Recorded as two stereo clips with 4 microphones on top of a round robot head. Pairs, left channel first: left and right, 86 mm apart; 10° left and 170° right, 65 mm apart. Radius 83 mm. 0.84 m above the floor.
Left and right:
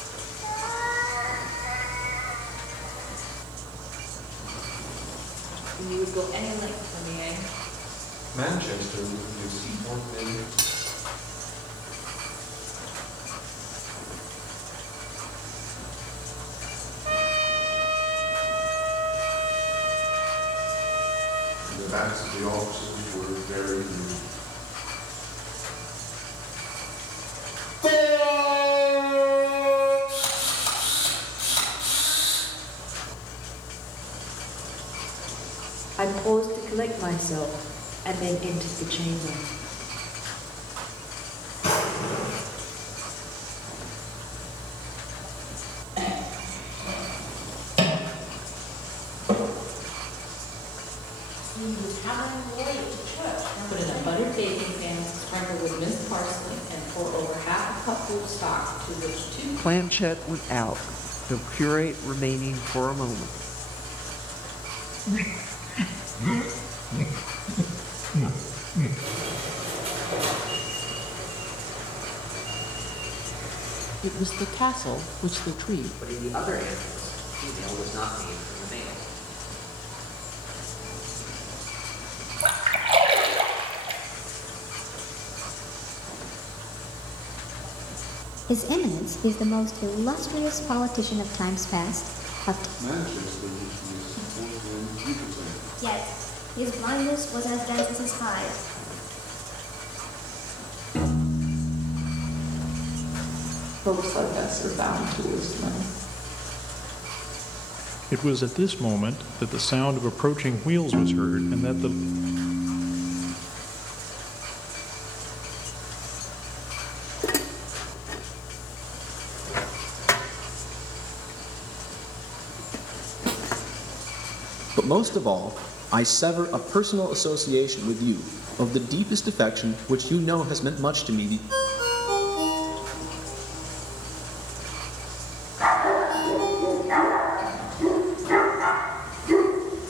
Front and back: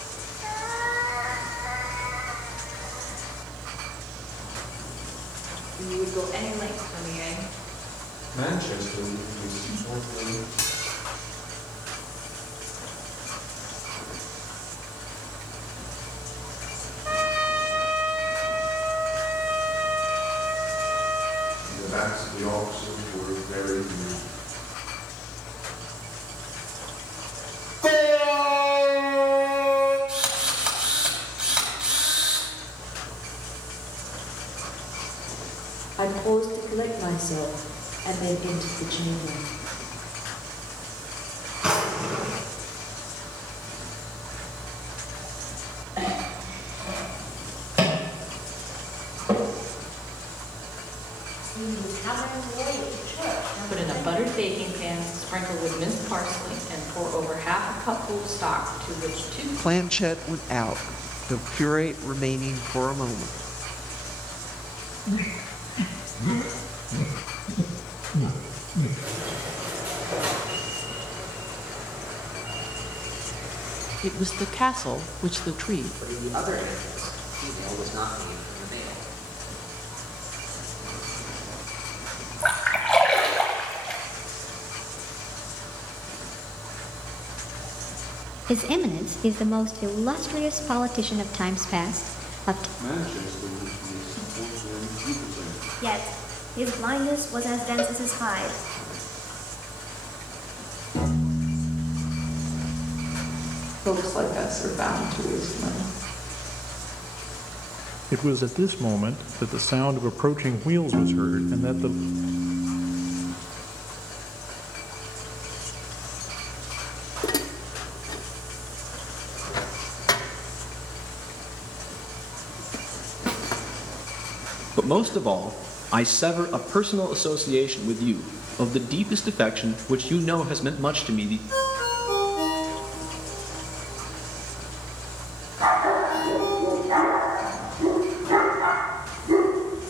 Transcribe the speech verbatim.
And you would go any length for me, eh? Manchester, we can do fourth grade. The backs of the officers were very good. I paused to collect myself and then entered the chamber. He was hammering away at the church. Put in a buttered baking pan, sprinkle with minced parsley, and pour over half a cupful of stock to which two... Planchette went out, the curate remaining for a moment. It was the castle which the tree. But in the other entrance, female was not named from the male. His Eminence is the most illustrious politician of times past. Of t Manchester, which is Yet, his blindness was as dense as his hide. Folks like us are bound to wisdom. It was at this moment that the sound of approaching wheels was heard, and that the But most of all, I sever a personal association with you, of the deepest affection which you know has meant much to me.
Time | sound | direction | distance
0.4 | a cat meowing | 110° left | 0.7 m
5.8 | a woman speaking | 80° right | 3 m
8.3 | a man speaking | 20° right | 5 m
10.6 | dishes clattering | 50° right | 1.2 m
17.1 | a trumpet | 100° right | 0.7 m
21.6 | a man speaking | 40° right | 7 m
27.8 | a shout | 75° left | 6.5 m
30.1 | a drill | 115° left | 6 m
36.0 | a woman speaking | 15° left | 2.5 m
41.6 | a drawer | 110° left | 3.5 m
46.0 | a clink | 110° right | 3.5 m
51.4 | a woman speaking | 55° left | 4 m
53.7 | a woman speaking | 115° left | 3.5 m
59.6 | a woman speaking | 65° left | 0.5 m
65.1 | a squeak | 5° left | 1.1 m
69.0 | a squeak | 105° right | 2.5 m
74.0 | a woman speaking | 90° left | 0.6 m
76.0 | a man speaking | 160° left | 3 m
82.4 | a splash | 75° right | 1.0 m
88.5 | a woman speaking | 120° left | 1.1 m
92.8 | a man speaking | 80° right | 1.9 m
95.8 | a woman speaking | 125° left | 1.8 m
97.8 | a cowbell | 75° left | 0.6 m
101.0 | a piano | 10° left | 6.5 m
103.8 | a woman speaking | 75° right | 3 m
108.1 | a man speaking | 175° left | 0.5 m
110.9 | a piano | 155° right | 1.0 m
117.2 | dishes clattering | 30° left | 0.7 m
123.3 | a snare drum | 100° right | 0.8 m
124.8 | a man speaking | 105° right | 0.8 m
131.5 | a ringtone | 55° right | 8 m
135.6 | a dog barking | 175° right | 4.5 m